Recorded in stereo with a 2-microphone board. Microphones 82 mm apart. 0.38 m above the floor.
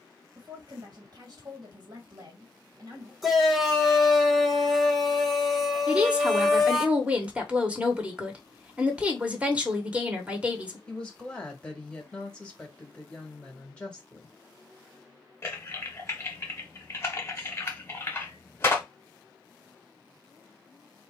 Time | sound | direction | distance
0.3 | a woman speaking | 50° right (ahead or behind) | 1.5 m
3.2 | a shout | centre (ahead or behind) | 1.3 m
5.9 | a woman speaking | 15° right (ahead or behind) | 0.9 m
10.9 | a woman speaking | 15° left (ahead or behind) | 0.9 m
15.4 | typing on a keyboard | 30° left (ahead or behind) | 0.9 m